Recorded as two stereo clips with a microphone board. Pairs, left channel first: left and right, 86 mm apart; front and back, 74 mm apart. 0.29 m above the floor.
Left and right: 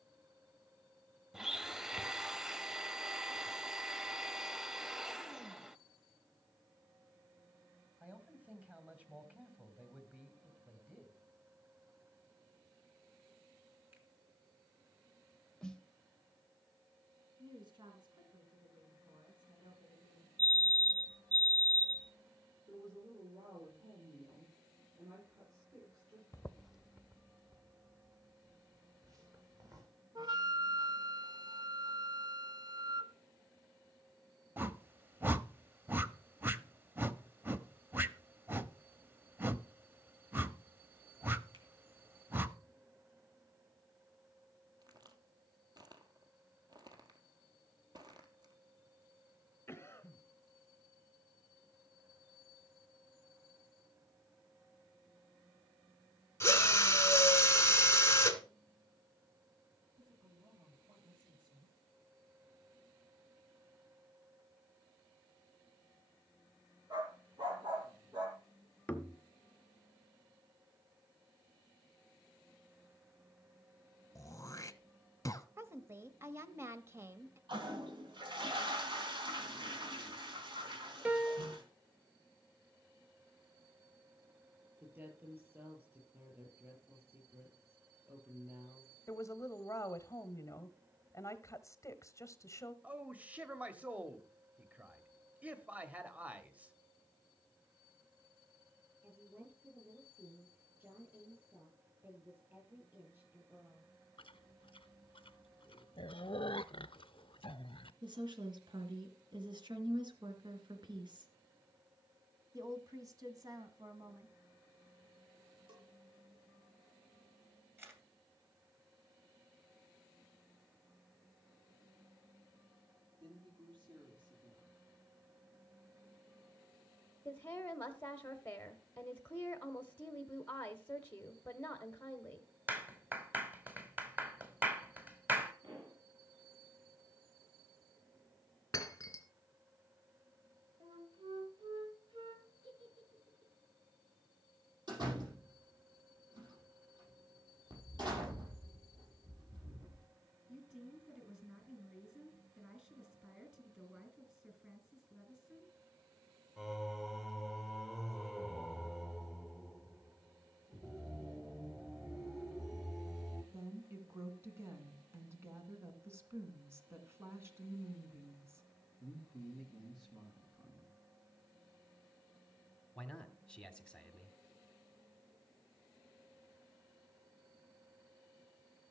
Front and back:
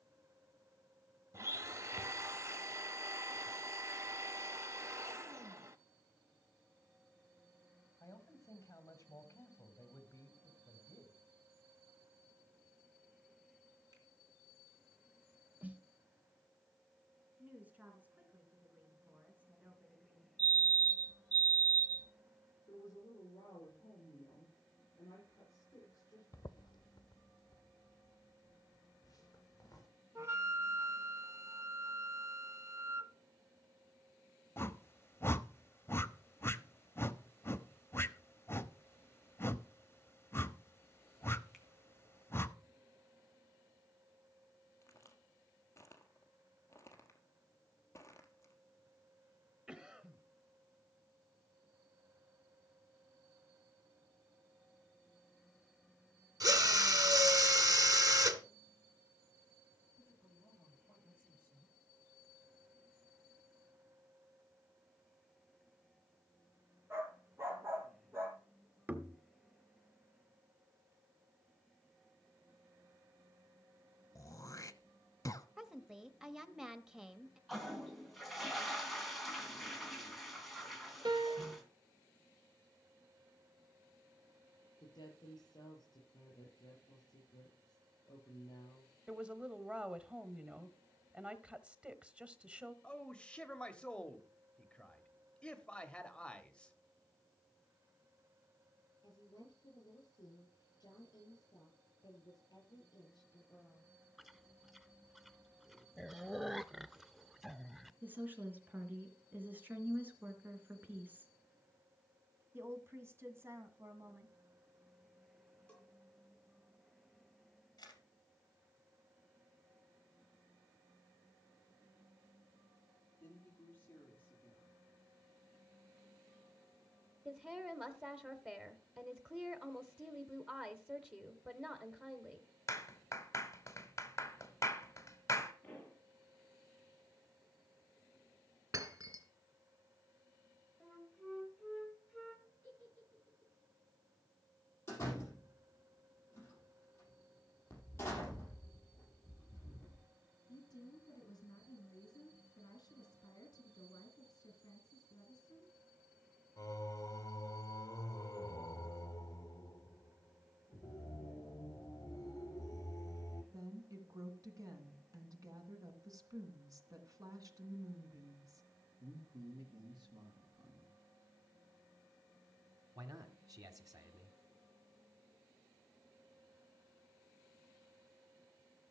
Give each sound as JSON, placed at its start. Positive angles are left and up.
{"t": 1.3, "sound": "a blender", "azimuth_deg": -170, "distance_m": 0.6}
{"t": 8.0, "sound": "a man speaking", "azimuth_deg": -20, "distance_m": 2.0}
{"t": 13.9, "sound": "a finger snap", "azimuth_deg": -155, "distance_m": 3.5}
{"t": 15.6, "sound": "a snare drum", "azimuth_deg": 155, "distance_m": 0.6}
{"t": 17.4, "sound": "a woman speaking", "azimuth_deg": -115, "distance_m": 3.5}
{"t": 20.4, "sound": "a fire alarm", "azimuth_deg": -65, "distance_m": 4.0}
{"t": 22.7, "sound": "a woman speaking", "azimuth_deg": -50, "distance_m": 6.5}
{"t": 26.3, "sound": "footsteps", "azimuth_deg": 40, "distance_m": 0.6}
{"t": 30.1, "sound": "a flute", "azimuth_deg": -125, "distance_m": 0.6}
{"t": 34.6, "sound": "a whoosh", "azimuth_deg": -35, "distance_m": 0.6}
{"t": 41.5, "sound": "a finger snap", "azimuth_deg": -85, "distance_m": 2.5}
{"t": 44.8, "sound": "a crack", "azimuth_deg": -50, "distance_m": 1.4}
{"t": 49.7, "sound": "a cough", "azimuth_deg": 120, "distance_m": 1.1}
{"t": 56.4, "sound": "a drill", "azimuth_deg": 145, "distance_m": 1.2}
{"t": 60.0, "sound": "a woman speaking", "azimuth_deg": -60, "distance_m": 9.5}
{"t": 66.9, "sound": "a dog barking", "azimuth_deg": -125, "distance_m": 4.0}
{"t": 68.9, "sound": "knocking", "azimuth_deg": 150, "distance_m": 1.0}
{"t": 74.2, "sound": "throat clearing", "azimuth_deg": 40, "distance_m": 0.6}
{"t": 75.6, "sound": "a woman speaking", "azimuth_deg": -105, "distance_m": 1.0}
{"t": 77.5, "sound": "a toilet flushing", "azimuth_deg": -90, "distance_m": 3.0}
{"t": 81.0, "sound": "a piano", "azimuth_deg": -165, "distance_m": 1.1}
{"t": 84.8, "sound": "a woman speaking", "azimuth_deg": -25, "distance_m": 8.5}
{"t": 89.1, "sound": "a woman speaking", "azimuth_deg": 115, "distance_m": 1.0}
{"t": 92.8, "sound": "a man speaking", "azimuth_deg": -50, "distance_m": 1.2}
{"t": 99.0, "sound": "a woman speaking", "azimuth_deg": -25, "distance_m": 8.0}
{"t": 104.2, "sound": "chewing", "azimuth_deg": 95, "distance_m": 0.5}
{"t": 108.0, "sound": "a woman speaking", "azimuth_deg": -115, "distance_m": 3.0}
{"t": 112.5, "sound": "a woman speaking", "azimuth_deg": -130, "distance_m": 2.5}
{"t": 115.7, "sound": "a bell", "azimuth_deg": -70, "distance_m": 8.0}
{"t": 117.8, "sound": "a camera shutter", "azimuth_deg": -25, "distance_m": 2.5}
{"t": 123.2, "sound": "a woman speaking", "azimuth_deg": -65, "distance_m": 8.0}
{"t": 127.2, "sound": "a woman speaking", "azimuth_deg": 125, "distance_m": 1.0}
{"t": 132.7, "sound": "a clap", "azimuth_deg": -30, "distance_m": 1.7}
{"t": 135.6, "sound": "a pop", "azimuth_deg": -70, "distance_m": 7.5}
{"t": 138.7, "sound": "breaking glass", "azimuth_deg": 140, "distance_m": 2.0}
{"t": 140.8, "sound": "a flute", "azimuth_deg": -90, "distance_m": 3.0}
{"t": 142.6, "sound": "a giggle", "azimuth_deg": -70, "distance_m": 5.0}
{"t": 144.9, "sound": "a door slam", "azimuth_deg": -55, "distance_m": 6.0}
{"t": 150.5, "sound": "a woman speaking", "azimuth_deg": -15, "distance_m": 2.5}
{"t": 156.6, "sound": "singing", "azimuth_deg": -5, "distance_m": 0.8}
{"t": 163.5, "sound": "a woman speaking", "azimuth_deg": -145, "distance_m": 2.5}
{"t": 169.0, "sound": "a man speaking", "azimuth_deg": -170, "distance_m": 2.5}
{"t": 172.9, "sound": "a man speaking", "azimuth_deg": 165, "distance_m": 1.7}